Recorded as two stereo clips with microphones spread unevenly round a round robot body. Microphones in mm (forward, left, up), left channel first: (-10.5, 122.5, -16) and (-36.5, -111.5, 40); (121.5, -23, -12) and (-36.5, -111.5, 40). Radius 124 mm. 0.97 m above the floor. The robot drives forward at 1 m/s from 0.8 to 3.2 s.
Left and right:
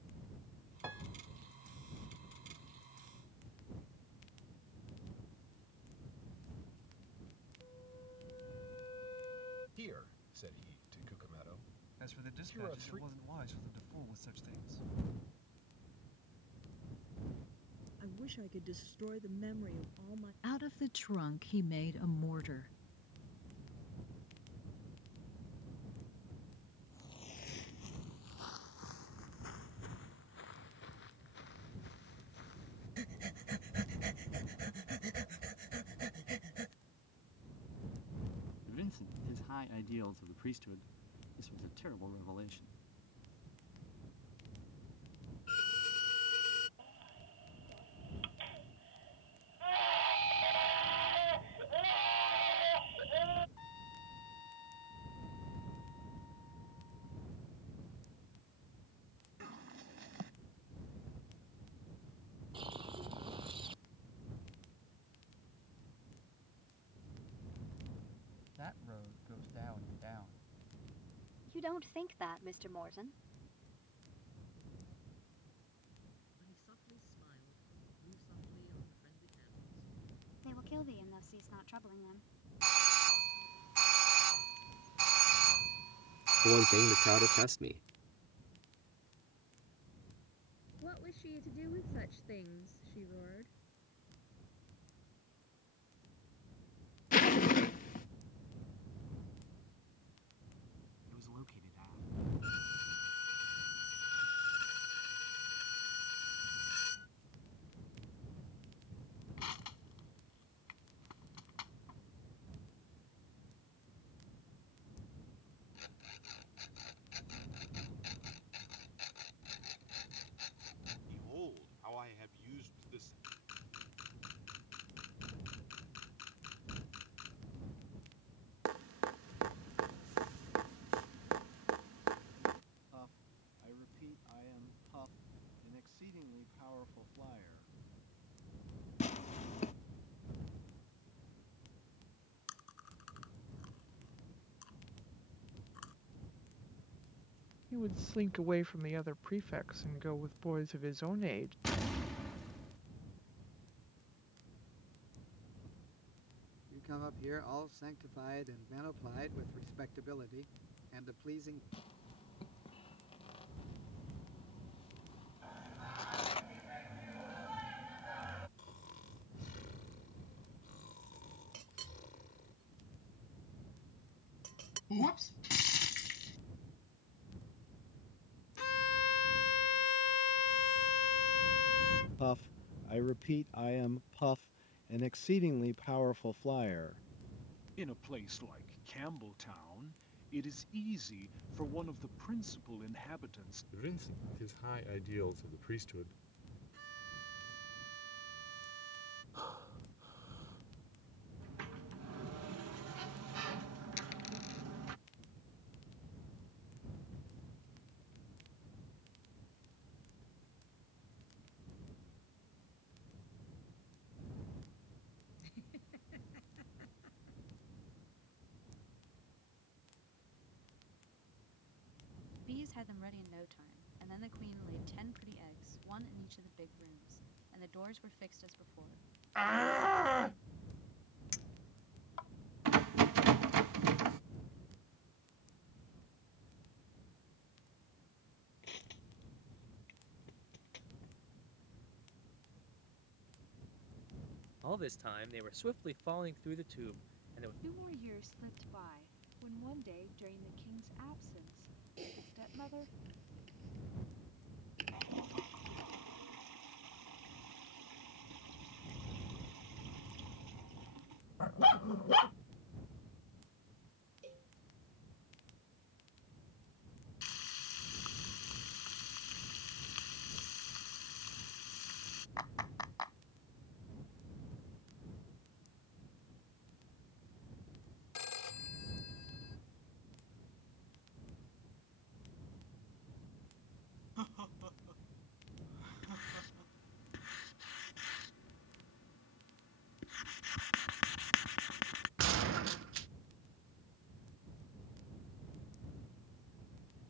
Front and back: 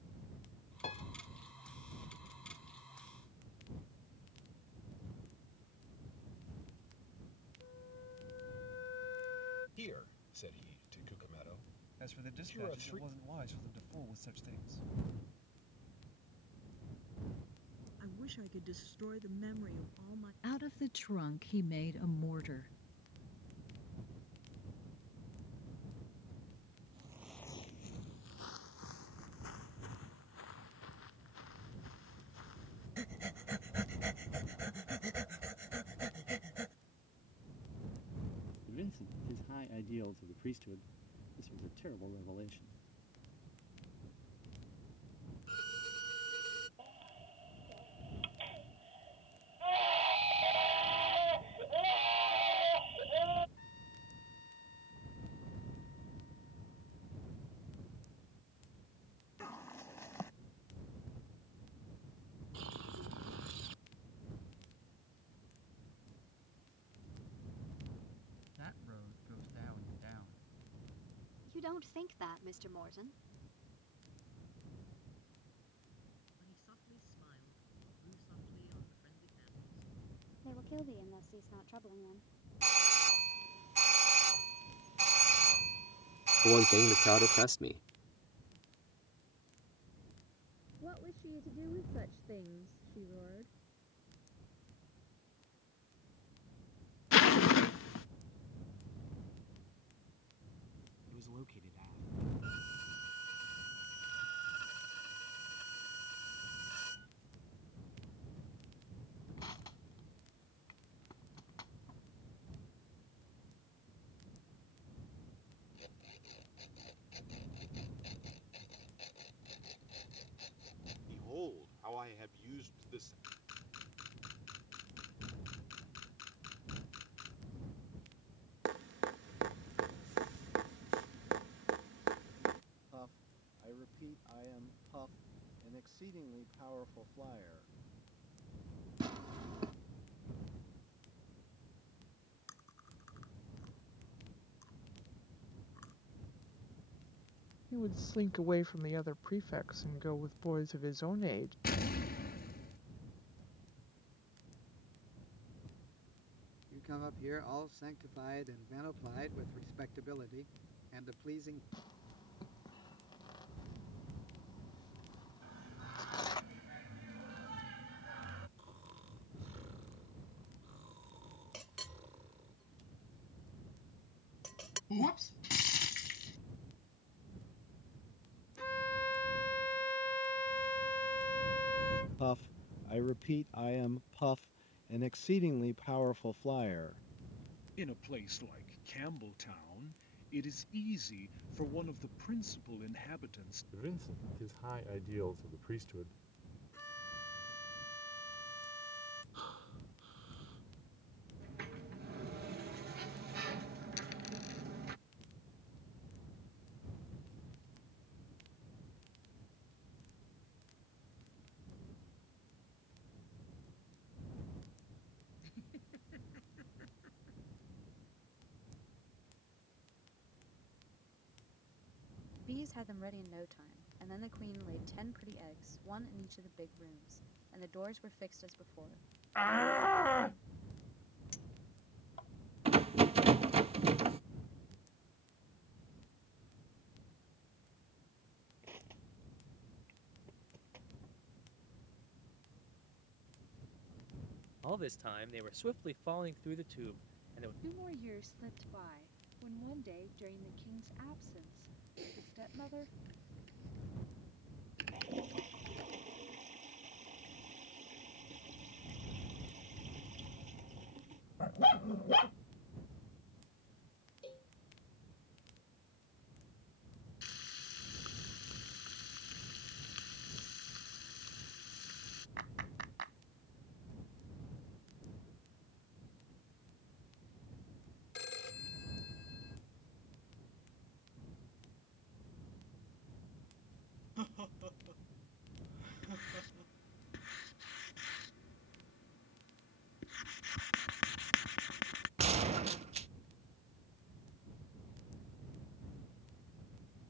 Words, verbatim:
Here, said he to Cucumetto. As for the dispatches, it wasn't wise for them to fool with such things. I wish I could destroy the memory of all my... Out of the trunk he made a mortar. To Vincent, his high ideals of the priesthood, this was a terrible revelation. That road goes down and down. You don't think that, Mister Morton? When he softly smiled, blew softly on the friendly candle. They will kill thee and thus cease not troubling them. For one thing, the crowd oppressed me. What was she to do with such things? She roared. Located at. Behold how I have used this. I am Puff, an exceedingly powerful flyer. He would slink away from the other prefects and go with boys of his own age. You come up here all sanctified and vanoplied with respectability and a pleasing... Whoops! Puff, I repeat, I am Puff, an exceedingly powerful flyer. In a place like Campbelltown, it is easy for one of the principal inhabitants... Vincent, his high ideals of the priesthood. Bees had them ready in no time, and then the queen laid ten pretty eggs, one in each of the big rooms, and the doors were fixed as before. Ah! All this time, they were swiftly falling through the tube, and there were two more years slipped by, when one day, during the king's absence, the stepmother...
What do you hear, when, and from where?
0.8 s a piano: 30° right; by 1.1 s 40° right
7.6 s a flute: 10° left
9.8 s a man speaking: 25° right
12.0 s a man speaking: 110° right
18.0 s a woman speaking: 155° right
20.4 s a woman speaking: 50° left
26.9 s footsteps: 175° left; by 32.9 s 30° left
33.0 s breathing: 95° right
38.7 s a man speaking: 85° left
45.5 s a violin: 145° left
46.8 s a baby crying: 110° right
53.6 s a trumpet: 85° left
59.4 s a bird: 50° right
62.5 s a whoosh: 165° right
68.6 s a man speaking: 170° right
71.5 s a woman speaking: straight behind
76.4 s a man speaking: 35° left
80.4 s a woman speaking: 100° left
82.6 s a doorbell: 90° right
86.4 s a man speaking: 35° right
90.8 s a woman speaking: 130° left
97.1 s a zipper: 20° left
101.1 s a man speaking: 100° right
102.4 s a violin: 130° left
109.4 s crushing: 105° left
115.8 s an alarm clock: 100° left
121.1 s a man speaking: 80° right
123.2 s a camera shutter: 50° left
128.7 s dripping: 130° right
132.9 s a man speaking: 75° right
139.0 s tearing paper: 150° left
142.5 s chewing: 110° left
147.7 s a woman speaking: 10° left
151.6 s an explosion: 5° right
156.7 s a man speaking: 130° right
161.7 s tearing paper: 50° left
165.4 s singing: straight behind
168.6 s snoring: 140° left
171.5 s a clink: 60° right
174.9 s breaking glass: 45° left
178.6 s a violin: 115° left
182.2 s a man speaking: 45° left
187.8 s a man speaking: straight ahead
193.7 s a man speaking: 130° left
196.7 s a violin: 50° right
199.3 s breathing: 175° right
201.4 s a sliding door: 115° right
204.0 s a dropped coin: 55° left
210.1 s a whoosh: 25° right
215.4 s a giggle: 65° left
222.4 s a woman speaking: 75° right
229.3 s a shout: 20° left
231.3 s a clink: 100° left
232.7 s a rattle: 90° right
238.6 s crushing: 130° left
244.6 s a man speaking: 130° right
247.6 s a woman speaking: 120° right
252.0 s typing on a keyboard: 150° right
254.9 s a toilet flushing: 105° right
261.4 s a dog barking: 75° left
264.2 s a cowbell: 35° right
267.2 s frying: 80° left
272.4 s a clap: 160° left
278.1 s a phone ringing: 70° left
284.2 s laughter: 100° right
286.0 s writing: 50° left
292.2 s a gunshot: 90° right